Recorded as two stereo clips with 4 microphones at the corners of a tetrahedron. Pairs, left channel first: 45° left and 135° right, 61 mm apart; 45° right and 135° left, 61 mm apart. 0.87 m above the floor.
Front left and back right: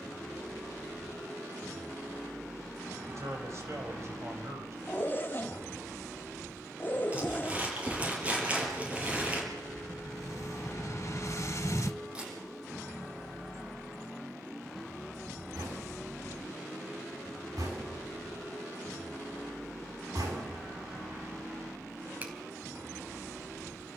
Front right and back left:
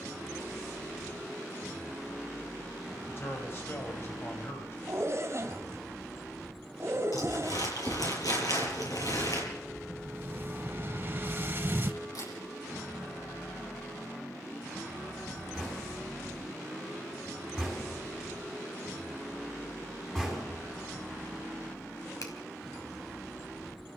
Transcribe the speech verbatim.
Terrible spell is upon her.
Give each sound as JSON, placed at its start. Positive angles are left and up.
{"t": 3.1, "sound": "a man speaking", "azimuth_deg": -95, "distance_m": 5.0}
{"t": 4.9, "sound": "a zipper", "azimuth_deg": 95, "distance_m": 2.5}
{"t": 7.1, "sound": "crumpling", "azimuth_deg": -65, "distance_m": 7.5}
{"t": 9.5, "sound": "an explosion", "azimuth_deg": 80, "distance_m": 1.9}
{"t": 12.2, "sound": "a camera shutter", "azimuth_deg": -60, "distance_m": 9.0}
{"t": 15.6, "sound": "knocking", "azimuth_deg": -130, "distance_m": 8.0}
{"t": 22.2, "sound": "a finger snap", "azimuth_deg": -70, "distance_m": 3.5}